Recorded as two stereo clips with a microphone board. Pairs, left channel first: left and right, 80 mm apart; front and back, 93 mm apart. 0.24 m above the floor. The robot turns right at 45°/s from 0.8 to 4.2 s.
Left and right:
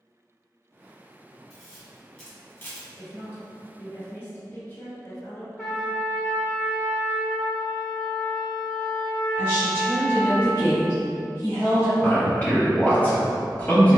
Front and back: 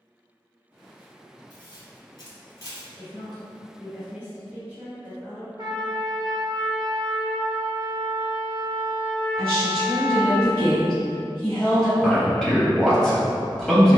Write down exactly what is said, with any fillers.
If not, you have missed a picture that all... As she turned to note the gate, he held up... My dear Watson, clumsy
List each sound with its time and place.
1.5 s a camera shutter: 10° right, 1.7 m; by 2.9 s 50° left, 1.7 m
3.0 s a woman speaking: 65° left, 1.6 m; by 5.5 s 125° left, 1.6 m
5.6 s a trumpet: 165° left, 1.3 m
9.4 s a woman speaking: 25° right, 1.9 m
12.0 s a man speaking: 75° left, 1.1 m